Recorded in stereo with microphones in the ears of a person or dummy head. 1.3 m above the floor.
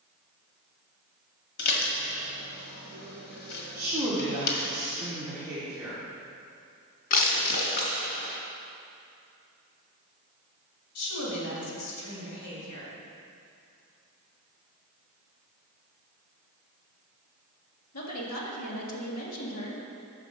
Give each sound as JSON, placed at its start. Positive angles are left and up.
{"t": 1.6, "sound": "dishes clattering", "side_deg": 70, "distance_m": 1.7}
{"t": 3.8, "sound": "a woman speaking", "side_deg": -15, "distance_m": 1.3}
{"t": 7.1, "sound": "crushing", "side_deg": 50, "distance_m": 1.8}
{"t": 10.9, "sound": "a woman speaking", "side_deg": 85, "distance_m": 3.0}
{"t": 17.9, "sound": "a woman speaking", "side_deg": 80, "distance_m": 1.6}